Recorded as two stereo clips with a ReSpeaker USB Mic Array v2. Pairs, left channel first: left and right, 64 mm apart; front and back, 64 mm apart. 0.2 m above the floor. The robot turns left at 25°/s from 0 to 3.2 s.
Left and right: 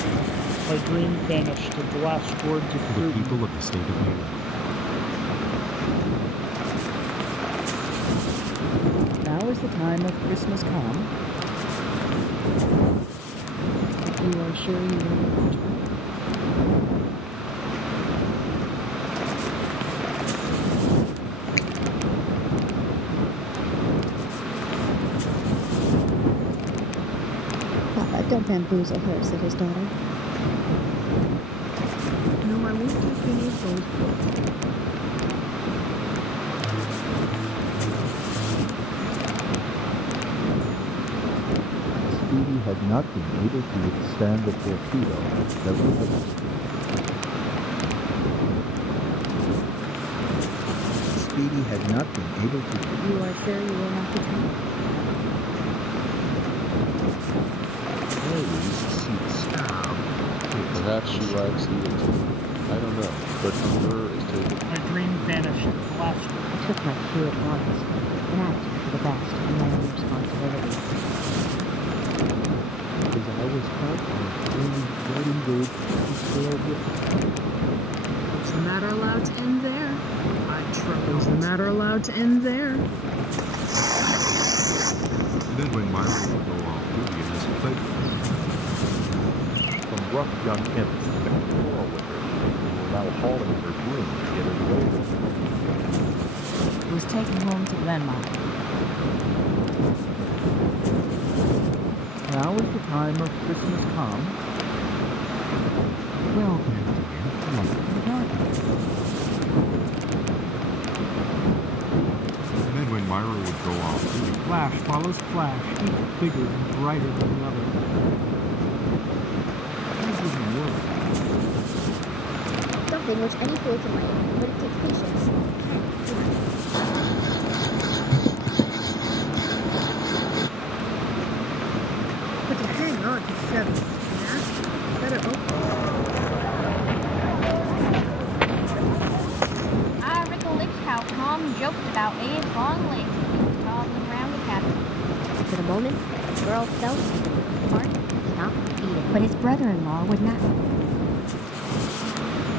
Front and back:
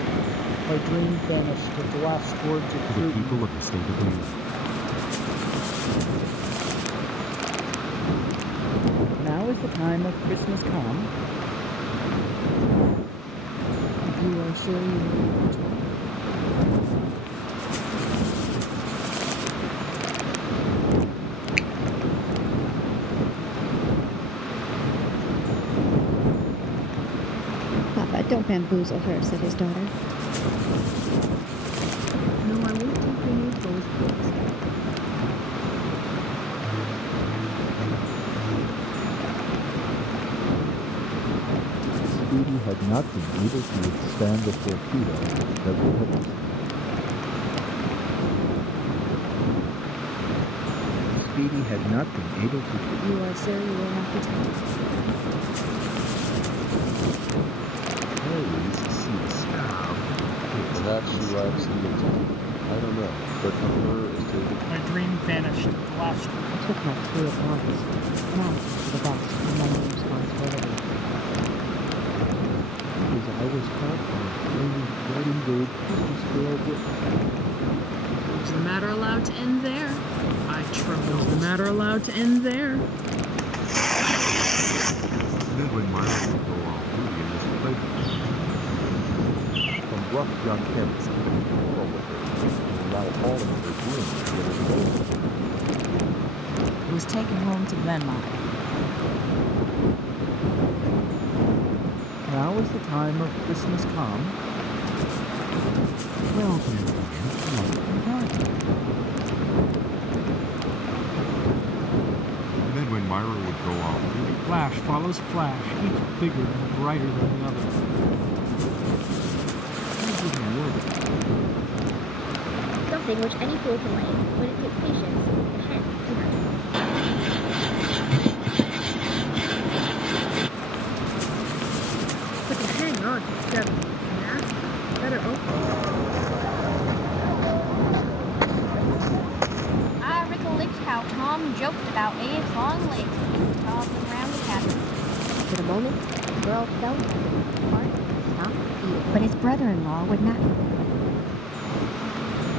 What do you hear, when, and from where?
0.7 s a man speaking: 25° left; by 3.4 s 35° right
2.9 s a man speaking: 35° left; by 4.4 s 30° left
9.2 s a man speaking: 125° right
14.1 s a woman speaking: 160° right
21.6 s a finger snap: 100° left
28.0 s a woman speaking: 85° right
32.4 s a woman speaking: 155° right
36.6 s a whoosh: 120° left
42.1 s a man speaking: 10° right
51.1 s a man speaking: 120° left
52.9 s a woman speaking: 155° right
58.2 s a man speaking: 15° left
60.7 s a man speaking: 5° left
64.7 s a man speaking: 105° right
66.5 s a woman speaking: 165° right
73.1 s a man speaking: 80° left
78.3 s a woman speaking: 100° right
81.1 s a woman speaking: 120° left
83.4 s tearing paper: 85° right
85.5 s a man speaking: 175° right
88.0 s a bird: 85° left
89.9 s a man speaking: 160° right
96.9 s a woman speaking: 90° left
102.3 s a man speaking: 150° right
106.3 s a man speaking: 145° right
112.7 s a man speaking: 50° left
114.5 s a man speaking: 110° right
120.0 s a man speaking: 150° right
122.9 s a woman speaking: 115° left
126.7 s scissors: 100° left
132.5 s a woman speaking: 60° right
135.5 s footsteps: 130° left; by 139.9 s 130° right
140.0 s a woman speaking: 75° left
145.5 s a woman speaking: straight behind
149.1 s a woman speaking: 45° right